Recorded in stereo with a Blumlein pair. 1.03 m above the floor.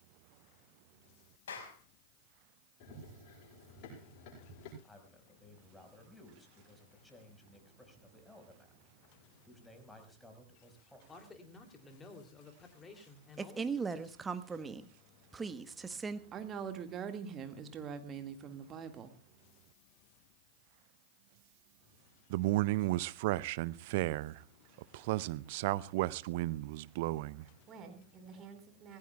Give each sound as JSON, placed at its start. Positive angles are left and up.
{"t": 1.5, "sound": "a clap", "azimuth_deg": 60, "distance_m": 5.0}
{"t": 2.8, "sound": "running footsteps", "azimuth_deg": 45, "distance_m": 9.5}
{"t": 4.8, "sound": "a man speaking", "azimuth_deg": 5, "distance_m": 5.0}
{"t": 11.1, "sound": "a man speaking", "azimuth_deg": 15, "distance_m": 2.5}
{"t": 13.4, "sound": "a woman speaking", "azimuth_deg": -15, "distance_m": 1.2}
{"t": 16.3, "sound": "a woman speaking", "azimuth_deg": -30, "distance_m": 1.7}
{"t": 22.3, "sound": "a man speaking", "azimuth_deg": -50, "distance_m": 0.6}
{"t": 27.7, "sound": "a woman speaking", "azimuth_deg": -30, "distance_m": 4.0}